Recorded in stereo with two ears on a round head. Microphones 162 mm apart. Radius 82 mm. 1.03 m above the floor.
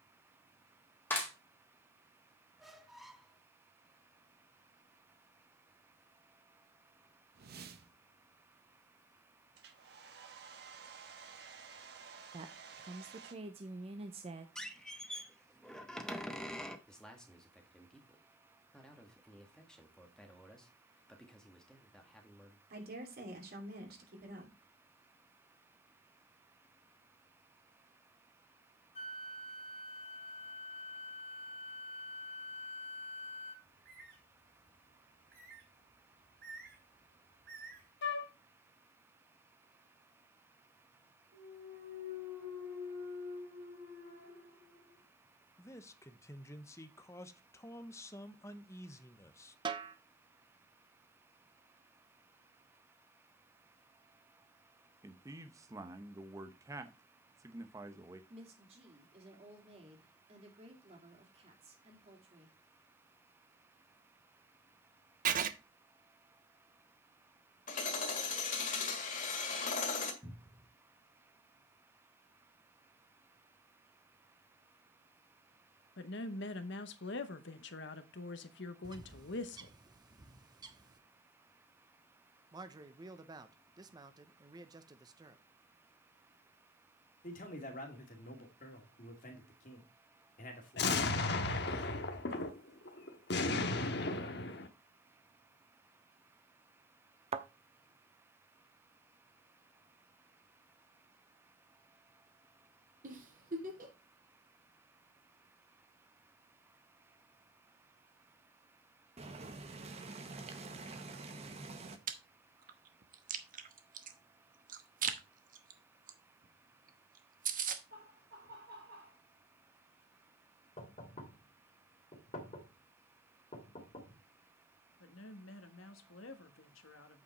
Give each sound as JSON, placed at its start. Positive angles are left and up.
{"t": 1.1, "sound": "a clap", "side_deg": 10, "distance_m": 2.5}
{"t": 2.6, "sound": "a squeak", "side_deg": 0, "distance_m": 0.8}
{"t": 7.3, "sound": "a whoosh", "side_deg": -60, "distance_m": 0.8}
{"t": 9.6, "sound": "a hair dryer", "side_deg": -60, "distance_m": 1.2}
{"t": 12.3, "sound": "a woman speaking", "side_deg": -35, "distance_m": 0.7}
{"t": 14.6, "sound": "a squeak", "side_deg": 5, "distance_m": 0.9}
{"t": 16.9, "sound": "a man speaking", "side_deg": 5, "distance_m": 1.7}
{"t": 22.7, "sound": "a woman speaking", "side_deg": -60, "distance_m": 3.0}
{"t": 28.9, "sound": "a flute", "side_deg": 30, "distance_m": 0.8}
{"t": 33.6, "sound": "a bird", "side_deg": -60, "distance_m": 3.0}
{"t": 38.0, "sound": "a flute", "side_deg": 70, "distance_m": 0.8}
{"t": 41.3, "sound": "a clunk", "side_deg": -75, "distance_m": 4.5}
{"t": 45.6, "sound": "a man speaking", "side_deg": 15, "distance_m": 0.7}
{"t": 49.6, "sound": "a snare drum", "side_deg": -25, "distance_m": 0.7}
{"t": 55.0, "sound": "a man speaking", "side_deg": -20, "distance_m": 0.9}
{"t": 58.3, "sound": "a woman speaking", "side_deg": -35, "distance_m": 2.5}
{"t": 65.2, "sound": "writing", "side_deg": -45, "distance_m": 0.8}
{"t": 67.7, "sound": "hammering", "side_deg": 50, "distance_m": 1.9}
{"t": 70.2, "sound": "a cupboard door", "side_deg": -15, "distance_m": 2.5}
{"t": 76.0, "sound": "a woman speaking", "side_deg": 70, "distance_m": 0.8}
{"t": 78.8, "sound": "a bird", "side_deg": -20, "distance_m": 1.0}
{"t": 82.5, "sound": "a man speaking", "side_deg": -20, "distance_m": 1.0}
{"t": 87.2, "sound": "a man speaking", "side_deg": 45, "distance_m": 2.5}
{"t": 90.8, "sound": "an explosion", "side_deg": 60, "distance_m": 1.0}
{"t": 97.3, "sound": "a thud", "side_deg": -35, "distance_m": 0.7}
{"t": 103.0, "sound": "a giggle", "side_deg": -50, "distance_m": 2.5}
{"t": 109.2, "sound": "boiling", "side_deg": -35, "distance_m": 1.0}
{"t": 112.1, "sound": "chewing", "side_deg": -50, "distance_m": 1.1}
{"t": 117.9, "sound": "laughter", "side_deg": -65, "distance_m": 5.0}
{"t": 120.8, "sound": "knocking", "side_deg": 35, "distance_m": 2.5}
{"t": 125.0, "sound": "a woman speaking", "side_deg": 80, "distance_m": 1.3}